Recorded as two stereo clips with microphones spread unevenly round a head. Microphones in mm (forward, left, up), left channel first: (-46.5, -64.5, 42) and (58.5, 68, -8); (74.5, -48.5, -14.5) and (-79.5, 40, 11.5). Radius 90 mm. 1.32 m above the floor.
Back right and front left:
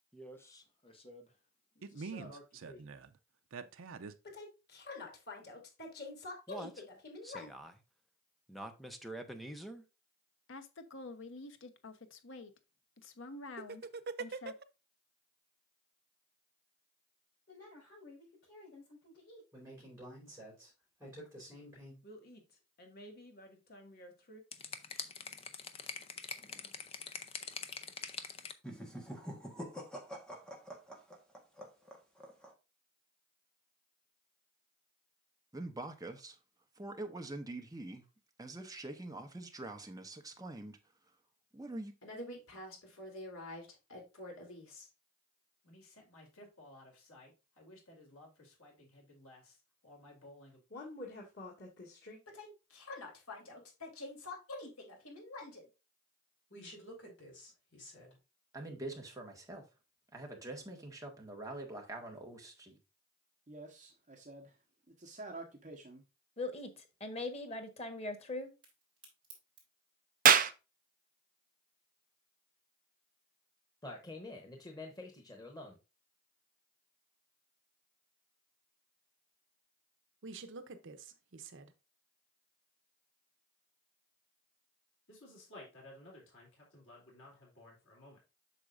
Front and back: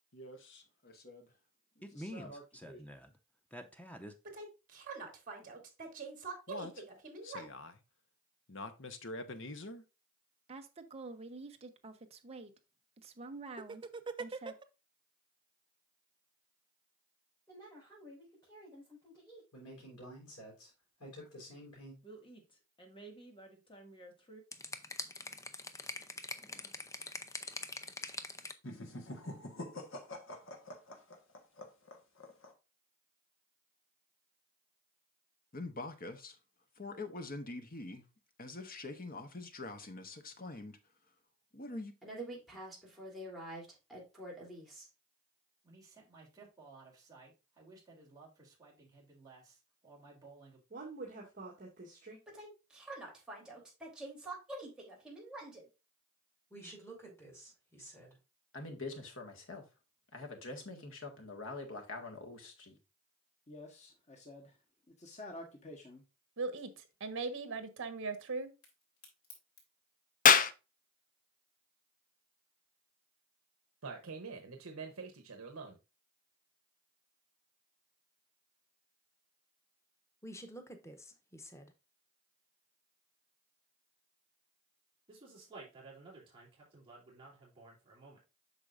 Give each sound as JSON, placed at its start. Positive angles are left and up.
{"t": 0.1, "sound": "a man speaking", "azimuth_deg": -40, "distance_m": 1.0}
{"t": 1.8, "sound": "a man speaking", "azimuth_deg": 55, "distance_m": 0.5}
{"t": 4.2, "sound": "a woman speaking", "azimuth_deg": -165, "distance_m": 3.0}
{"t": 6.5, "sound": "a man speaking", "azimuth_deg": -35, "distance_m": 1.0}
{"t": 10.5, "sound": "a woman speaking", "azimuth_deg": -150, "distance_m": 1.0}
{"t": 13.6, "sound": "laughter", "azimuth_deg": 85, "distance_m": 0.6}
{"t": 17.5, "sound": "a woman speaking", "azimuth_deg": -105, "distance_m": 4.5}
{"t": 19.5, "sound": "a man speaking", "azimuth_deg": -30, "distance_m": 4.5}
{"t": 22.0, "sound": "a woman speaking", "azimuth_deg": -90, "distance_m": 2.0}
{"t": 24.5, "sound": "a finger snap", "azimuth_deg": -105, "distance_m": 0.6}
{"t": 28.6, "sound": "laughter", "azimuth_deg": -40, "distance_m": 1.4}
{"t": 35.5, "sound": "a man speaking", "azimuth_deg": -5, "distance_m": 0.8}
{"t": 42.0, "sound": "a woman speaking", "azimuth_deg": -120, "distance_m": 3.5}
{"t": 45.6, "sound": "a man speaking", "azimuth_deg": -135, "distance_m": 3.5}
{"t": 50.7, "sound": "a woman speaking", "azimuth_deg": -160, "distance_m": 2.0}
{"t": 52.3, "sound": "a woman speaking", "azimuth_deg": -120, "distance_m": 3.5}
{"t": 56.5, "sound": "a woman speaking", "azimuth_deg": -105, "distance_m": 5.5}
{"t": 58.5, "sound": "a man speaking", "azimuth_deg": -15, "distance_m": 1.8}
{"t": 63.5, "sound": "a man speaking", "azimuth_deg": 20, "distance_m": 1.2}
{"t": 66.4, "sound": "a woman speaking", "azimuth_deg": 175, "distance_m": 1.3}
{"t": 68.6, "sound": "a crack", "azimuth_deg": -15, "distance_m": 3.5}
{"t": 70.2, "sound": "a clap", "azimuth_deg": 5, "distance_m": 0.5}
{"t": 73.8, "sound": "a man speaking", "azimuth_deg": 160, "distance_m": 1.0}
{"t": 80.2, "sound": "a woman speaking", "azimuth_deg": 45, "distance_m": 0.9}
{"t": 85.1, "sound": "a man speaking", "azimuth_deg": -145, "distance_m": 3.0}